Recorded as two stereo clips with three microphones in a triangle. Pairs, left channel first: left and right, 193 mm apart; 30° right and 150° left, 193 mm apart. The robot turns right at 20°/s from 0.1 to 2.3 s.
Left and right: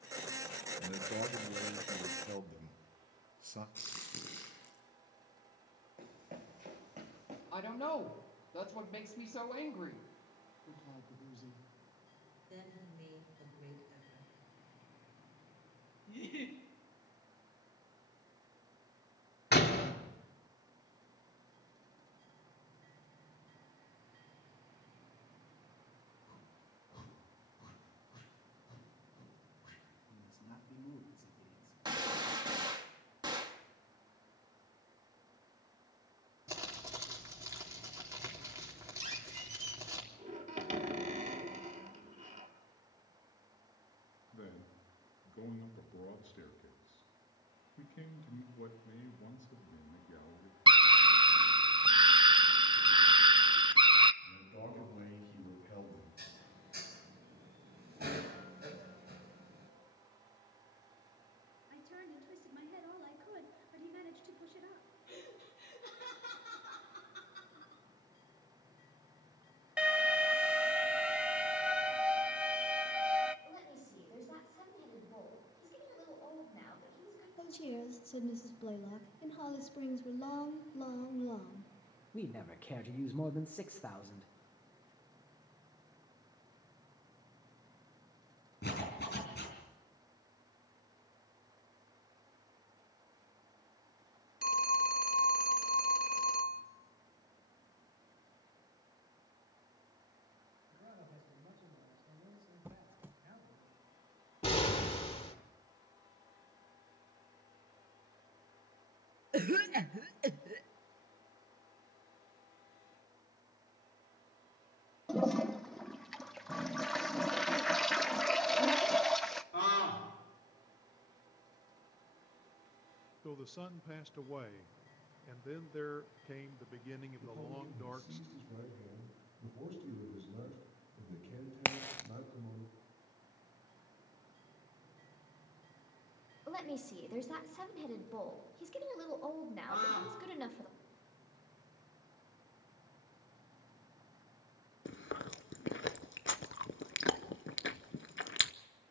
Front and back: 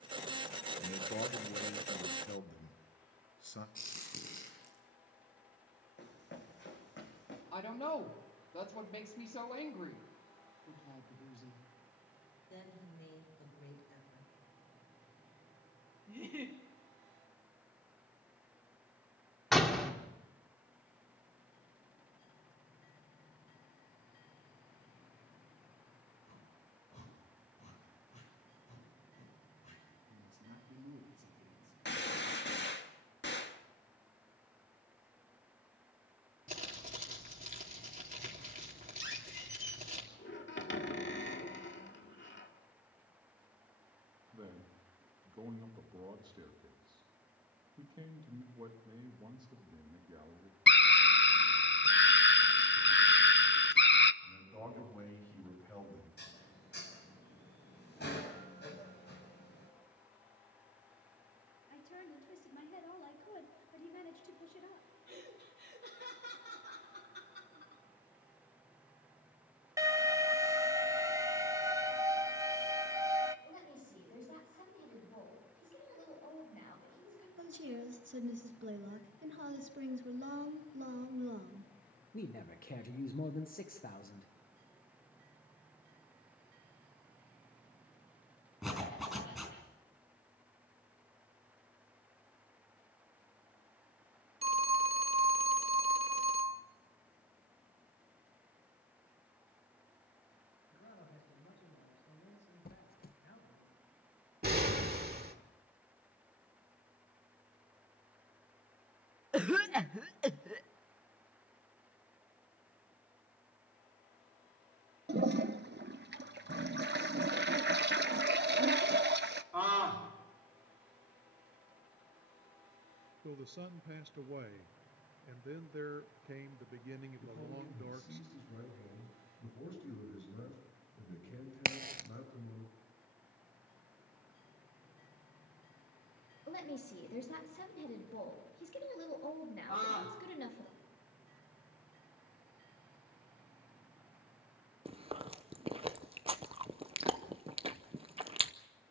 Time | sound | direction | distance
0.8 | a man speaking | 75° right | 1.3 m
3.8 | a crack | 10° left | 8 m
6.0 | running footsteps | 50° right | 5 m
7.5 | a woman speaking | 30° left | 3 m
12.5 | a woman speaking | 50° right | 6 m
16.1 | a giggle | 70° left | 2.5 m
19.5 | a door slam | 60° left | 2.5 m
26.2 | a whoosh | 20° left | 6.5 m
30.1 | a man speaking | 135° left | 3 m
31.9 | a gunshot | 25° right | 1.4 m
36.5 | crumpling | 165° right | 3.5 m
39.0 | a squeak | 40° right | 2 m
44.3 | a man speaking | 85° left | 2.5 m
50.7 | a scream | 25° right | 0.7 m
54.2 | a man speaking | 50° left | 7 m
56.2 | dishes clattering | 55° right | 7 m
61.7 | a woman speaking | 75° right | 3.5 m
65.1 | laughter | 120° left | 3 m
69.8 | an alarm | 165° right | 0.8 m
73.5 | a woman speaking | 15° left | 9.5 m
77.4 | a woman speaking | 150° left | 2.5 m
82.1 | a man speaking | 10° left | 1.2 m
88.6 | a zipper | 60° left | 4.5 m
94.4 | a phone ringing | 105° left | 1.1 m
100.7 | a man speaking | 50° right | 7.5 m
102.7 | a squeak | 10° right | 0.6 m
104.4 | an explosion | 140° left | 1.6 m
109.3 | a cough | 125° right | 0.6 m
115.1 | a toilet flushing | straight behind | 0.6 m
119.5 | a scream | 70° left | 4 m
123.2 | a man speaking | straight behind | 0.6 m
127.2 | a man speaking | 35° right | 6 m
131.7 | a crack | 165° left | 0.6 m
136.5 | a woman speaking | straight ahead | 3 m
139.7 | a scream | 75° right | 2.5 m
144.8 | chewing | 95° left | 0.7 m